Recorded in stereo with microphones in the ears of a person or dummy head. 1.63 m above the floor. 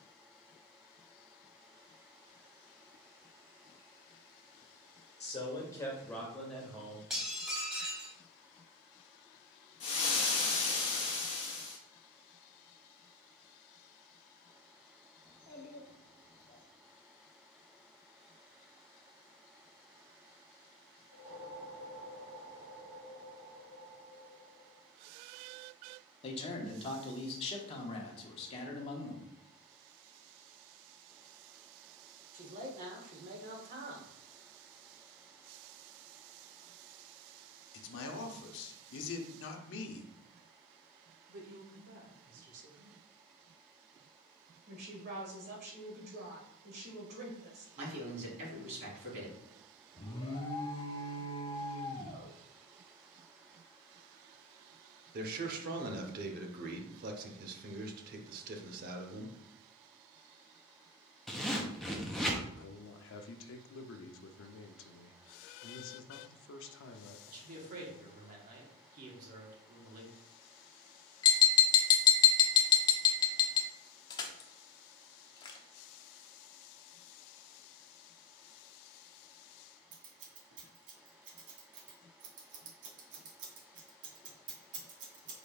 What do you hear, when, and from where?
5.2 s a man speaking: 30° left (ahead or behind), 1.0 m; by 7.0 s 5° right (ahead or behind), 1.5 m
7.1 s dishes clattering: 5° right (ahead or behind), 0.7 m
9.8 s frying: 35° left (ahead or behind), 0.6 m
15.2 s a child speaking: 20° left (ahead or behind), 0.6 m
21.1 s a whoosh: 20° right (ahead or behind), 1.7 m
26.2 s a man speaking: 35° left (ahead or behind), 1.1 m
32.3 s a man speaking: 40° right (ahead or behind), 1.0 m
37.7 s a man speaking: 70° left (ahead or behind), 0.8 m
41.3 s a woman speaking: 80° right, 1.5 m
44.7 s a woman speaking: 50° right (ahead or behind), 1.5 m
47.8 s a man speaking: 45° right (ahead or behind), 2.5 m
50.0 s an alarm: 20° left (ahead or behind), 0.6 m
55.1 s a man speaking: 55° right (ahead or behind), 0.9 m
61.3 s a zipper: 5° left (ahead or behind), 0.6 m
62.6 s a man speaking: 70° left (ahead or behind), 0.6 m
67.3 s a man speaking: 45° right (ahead or behind), 1.1 m
71.2 s tapping: 25° left (ahead or behind), 0.6 m
74.1 s crushing: 25° left (ahead or behind), 0.7 m
79.9 s scissors: 65° right (ahead or behind), 2 m